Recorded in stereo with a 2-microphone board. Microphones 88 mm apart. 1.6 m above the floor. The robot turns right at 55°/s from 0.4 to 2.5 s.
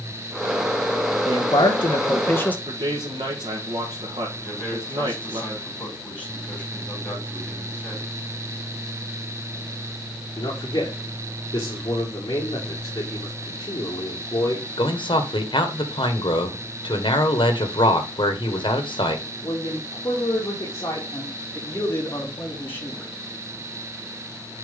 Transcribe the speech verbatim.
They embarked in a propitious for days and nights I have watched the hut. There's night left. Do not forget, this is one of the main methods that you must continually employ. Going softly out of the pine grove to a narrow ledge of rock where he was out of sight, William quivered with excitement. It yielded on the point of his shoulder.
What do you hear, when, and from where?
1.2 s a man speaking: 95° left, 1.3 m; by 2.6 s 160° left, 1.3 m
2.7 s a man speaking: 75° right (ahead or behind), 1.5 m
4.4 s a man speaking: 15° left (ahead or behind), 5 m
10.4 s a man speaking: 45° left (ahead or behind), 2.0 m
14.8 s a man speaking: 60° left (ahead or behind), 1.5 m
19.4 s a woman speaking: 40° left (ahead or behind), 2 m
21.6 s a man speaking: 25° left (ahead or behind), 3 m